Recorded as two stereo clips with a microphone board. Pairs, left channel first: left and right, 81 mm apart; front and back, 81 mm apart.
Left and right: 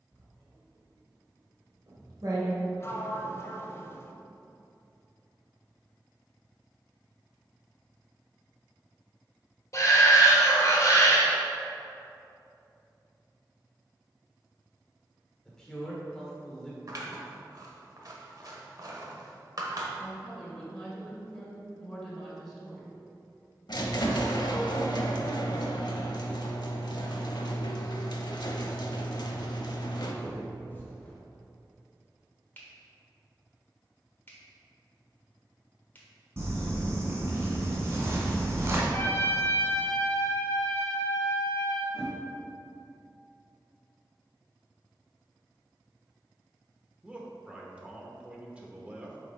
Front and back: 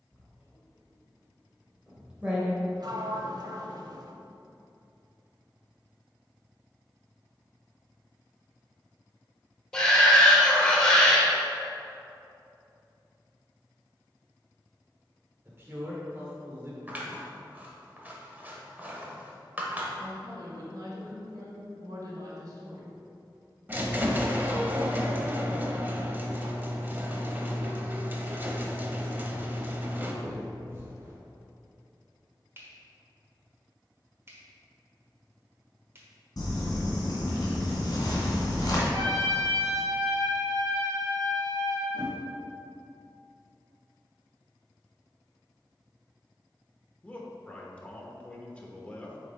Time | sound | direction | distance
0.1 | writing | 110° right | 1.5 m
2.8 | a sliding door | 145° left | 0.6 m
9.7 | a shout | 80° left | 1.4 m
15.4 | a man speaking | 165° left | 1.5 m
16.9 | scissors | 115° right | 1.0 m
20.0 | a woman speaking | 175° left | 1.9 m
23.7 | a squeak | 115° left | 0.7 m
30.2 | a finger snap | 140° left | 1.3 m
36.4 | crumpling | 40° right | 1.9 m
38.9 | a trumpet | 155° left | 1.3 m
41.9 | a whoosh | 170° left | 2 m
47.0 | a man speaking | 50° right | 0.9 m